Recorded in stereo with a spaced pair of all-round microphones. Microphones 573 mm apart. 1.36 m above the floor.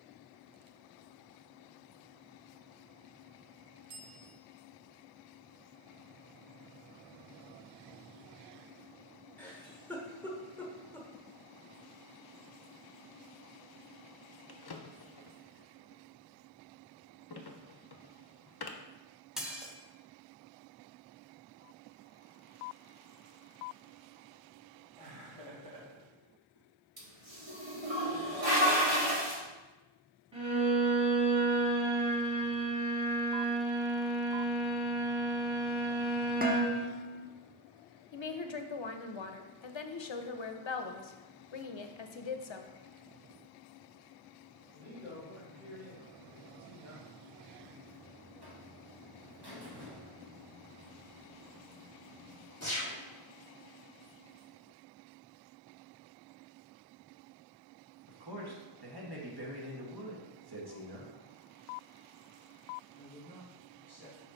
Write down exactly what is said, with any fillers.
Showed her where the bell was, ringing it as he did so. Of course, the head may be buried in the wood, said Zena.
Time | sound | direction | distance
3.9 | a bell | 70° right (ahead or behind) | 1.0 m
9.4 | a giggle | 5° left (ahead or behind) | 1.1 m
14.5 | a drawer | 45° left (ahead or behind) | 0.6 m
19.4 | dishes clattering | centre (ahead or behind) | 0.7 m
25.0 | laughter | 70° right (ahead or behind) | 2 m
27.0 | a toilet flushing | 65° right (ahead or behind) | 1.6 m
30.3 | a violin | 10° right (ahead or behind) | 1.5 m
36.4 | dishes clattering | 15° right (ahead or behind) | 0.6 m
38.1 | a woman speaking | 55° left (ahead or behind) | 0.6 m
44.7 | a man speaking | 5° right (ahead or behind) | 2.5 m
47.4 | a buzzer | 45° right (ahead or behind) | 1.4 m
52.6 | a gunshot | 25° right (ahead or behind) | 3 m
58.1 | a man speaking | 40° right (ahead or behind) | 1.5 m
62.9 | a woman speaking | 15° left (ahead or behind) | 2.5 m